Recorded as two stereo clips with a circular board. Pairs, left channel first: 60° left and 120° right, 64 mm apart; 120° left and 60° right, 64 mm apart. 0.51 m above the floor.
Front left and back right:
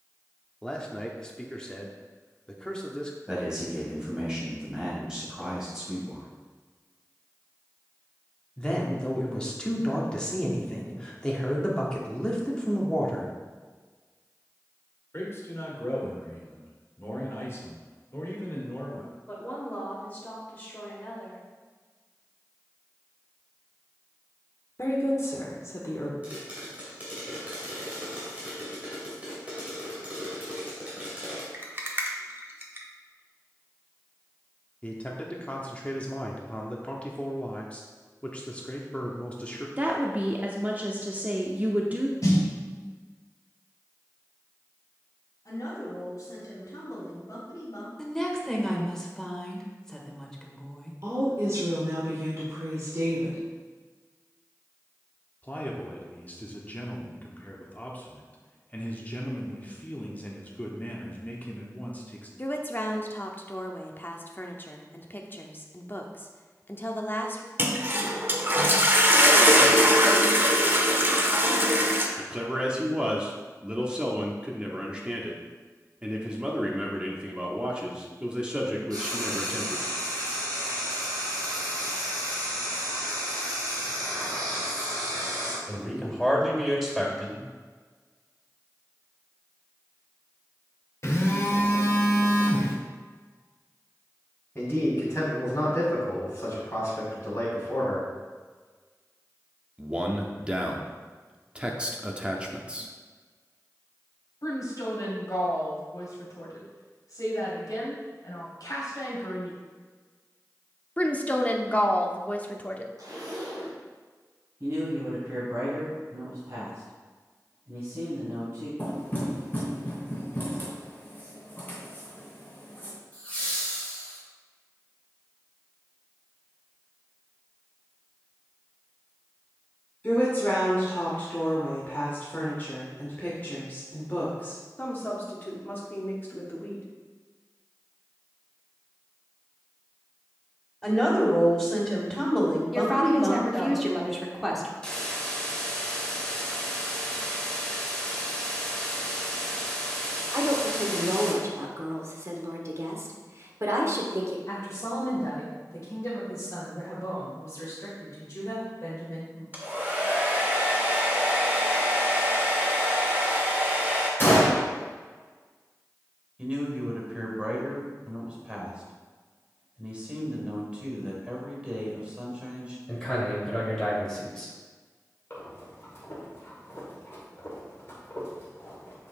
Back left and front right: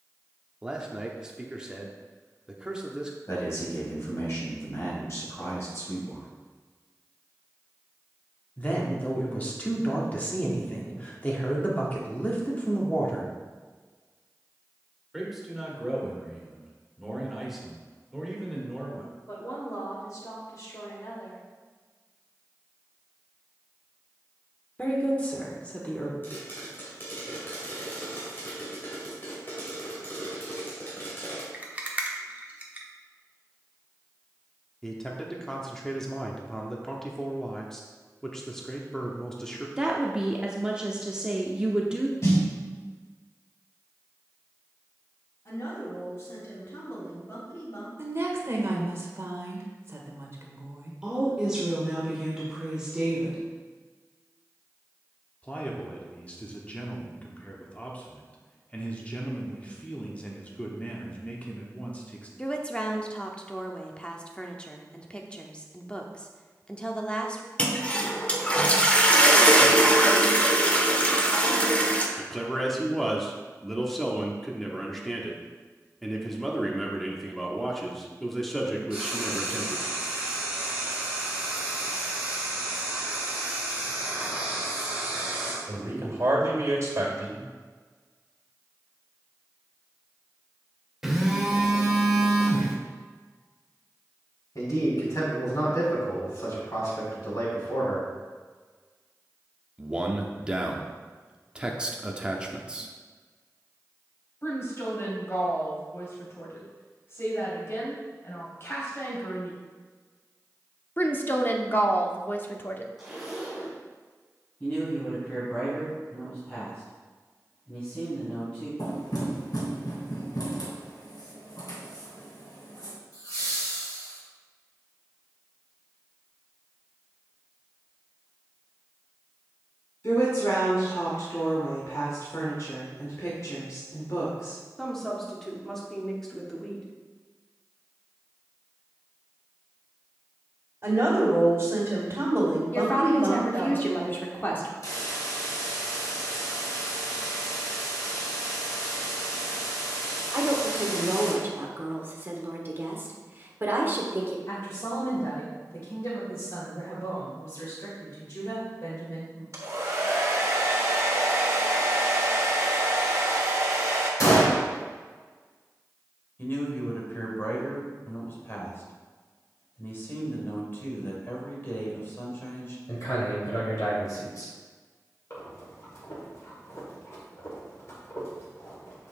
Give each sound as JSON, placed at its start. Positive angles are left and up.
{"t": 0.6, "sound": "a man speaking", "azimuth_deg": 0, "distance_m": 0.9}
{"t": 3.3, "sound": "a man speaking", "azimuth_deg": 160, "distance_m": 3.0}
{"t": 8.6, "sound": "a man speaking", "azimuth_deg": 110, "distance_m": 1.3}
{"t": 15.1, "sound": "a man speaking", "azimuth_deg": 25, "distance_m": 1.7}
{"t": 19.3, "sound": "a woman speaking", "azimuth_deg": 115, "distance_m": 2.0}
{"t": 24.8, "sound": "a woman speaking", "azimuth_deg": 60, "distance_m": 1.4}
{"t": 26.2, "sound": "a pop", "azimuth_deg": 175, "distance_m": 2.5}
{"t": 31.5, "sound": "a rattle", "azimuth_deg": -105, "distance_m": 1.0}
{"t": 34.8, "sound": "a man speaking", "azimuth_deg": 55, "distance_m": 0.8}
{"t": 39.8, "sound": "a woman speaking", "azimuth_deg": -115, "distance_m": 0.7}
{"t": 42.2, "sound": "a snare drum", "azimuth_deg": 85, "distance_m": 2.5}
{"t": 45.5, "sound": "a woman speaking", "azimuth_deg": 90, "distance_m": 2.5}
{"t": 48.0, "sound": "a woman speaking", "azimuth_deg": -20, "distance_m": 1.4}
{"t": 51.0, "sound": "a woman speaking", "azimuth_deg": -135, "distance_m": 1.6}
{"t": 55.4, "sound": "a man speaking", "azimuth_deg": 80, "distance_m": 1.2}
{"t": 62.4, "sound": "a woman speaking", "azimuth_deg": 60, "distance_m": 0.8}
{"t": 67.6, "sound": "a toilet flushing", "azimuth_deg": -175, "distance_m": 0.8}
{"t": 72.2, "sound": "a man speaking", "azimuth_deg": -160, "distance_m": 1.1}
{"t": 78.9, "sound": "frying", "azimuth_deg": -140, "distance_m": 3.0}
{"t": 85.7, "sound": "a man speaking", "azimuth_deg": -35, "distance_m": 2.0}
{"t": 91.0, "sound": "a phone buzzing", "azimuth_deg": 25, "distance_m": 1.6}
{"t": 94.5, "sound": "a man speaking", "azimuth_deg": 110, "distance_m": 3.0}
{"t": 99.8, "sound": "a man speaking", "azimuth_deg": -95, "distance_m": 0.8}
{"t": 104.4, "sound": "a woman speaking", "azimuth_deg": 75, "distance_m": 2.5}
{"t": 111.0, "sound": "a woman speaking", "azimuth_deg": 105, "distance_m": 0.7}
{"t": 113.0, "sound": "a zipper", "azimuth_deg": -145, "distance_m": 3.0}
{"t": 114.6, "sound": "a man speaking", "azimuth_deg": -170, "distance_m": 3.0}
{"t": 118.8, "sound": "knocking", "azimuth_deg": 120, "distance_m": 3.0}
{"t": 123.1, "sound": "laughter", "azimuth_deg": 130, "distance_m": 3.0}
{"t": 130.0, "sound": "a woman speaking", "azimuth_deg": 110, "distance_m": 1.7}
{"t": 134.8, "sound": "a woman speaking", "azimuth_deg": 45, "distance_m": 1.1}
{"t": 140.8, "sound": "a woman speaking", "azimuth_deg": -15, "distance_m": 2.0}
{"t": 142.7, "sound": "a woman speaking", "azimuth_deg": 150, "distance_m": 1.4}
{"t": 144.8, "sound": "a hiss", "azimuth_deg": 135, "distance_m": 1.7}
{"t": 150.3, "sound": "a woman speaking", "azimuth_deg": -100, "distance_m": 1.3}
{"t": 154.5, "sound": "a woman speaking", "azimuth_deg": 95, "distance_m": 2.5}
{"t": 159.5, "sound": "a hair dryer", "azimuth_deg": -65, "distance_m": 1.6}
{"t": 164.2, "sound": "a gunshot", "azimuth_deg": 110, "distance_m": 2.5}
{"t": 166.4, "sound": "a man speaking", "azimuth_deg": 170, "distance_m": 1.9}
{"t": 172.9, "sound": "a man speaking", "azimuth_deg": 135, "distance_m": 2.5}
{"t": 175.3, "sound": "breathing", "azimuth_deg": 100, "distance_m": 2.0}